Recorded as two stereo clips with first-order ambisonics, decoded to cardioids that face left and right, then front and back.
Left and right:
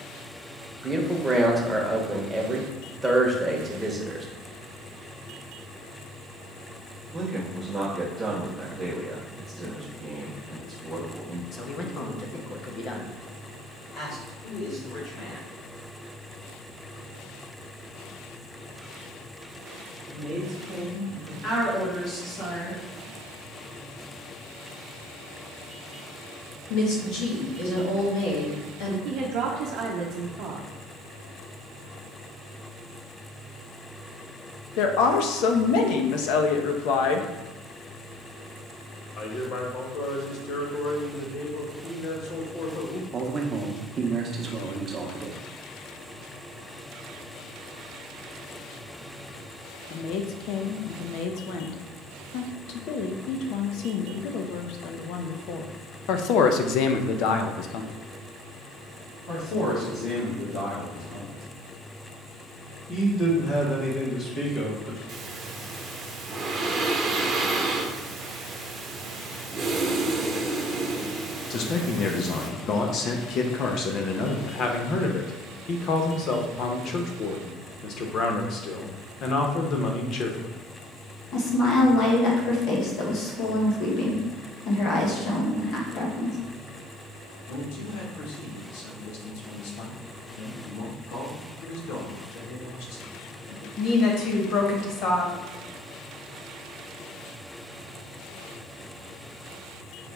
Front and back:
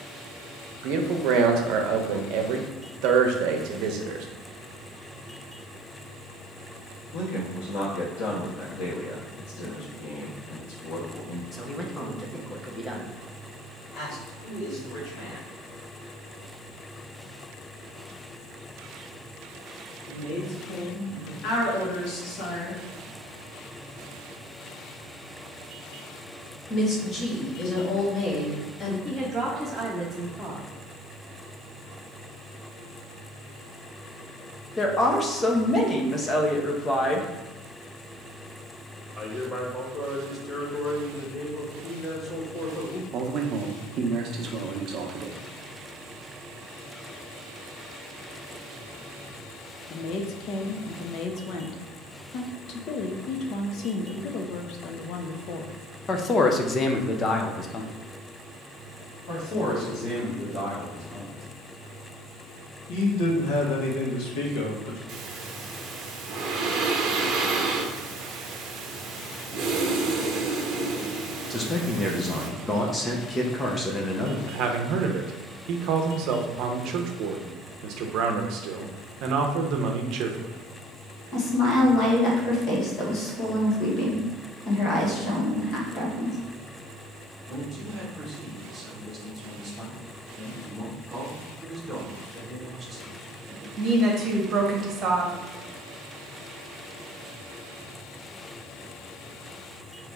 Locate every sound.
0.8 s a man speaking: 175° right, 0.8 m
7.1 s a man speaking: 15° right, 1.0 m
11.5 s a man speaking: 70° left, 0.7 m
13.9 s a man speaking: 35° left, 2 m
20.1 s a woman speaking: 25° right, 1.6 m
21.4 s a woman speaking: 30° left, 1.4 m
26.7 s a woman speaking: 65° left, 1.6 m
29.1 s a woman speaking: 95° right, 0.7 m
34.8 s a woman speaking: 70° left, 0.7 m
39.2 s a man speaking: 65° left, 1.0 m
43.1 s a man speaking: 145° right, 0.7 m
49.9 s a woman speaking: 45° left, 0.6 m
56.1 s a man speaking: 60° left, 0.5 m
59.3 s a man speaking: 45° left, 1.6 m
62.9 s a man speaking: 25° left, 1.3 m
65.1 s breathing: 145° right, 0.9 m
71.5 s a man speaking: 65° left, 0.6 m
74.5 s a man speaking: 140° left, 0.7 m
81.3 s a woman speaking: 50° left, 1.3 m
87.5 s a man speaking: 90° left, 1.4 m
93.8 s a woman speaking: 125° left, 1.1 m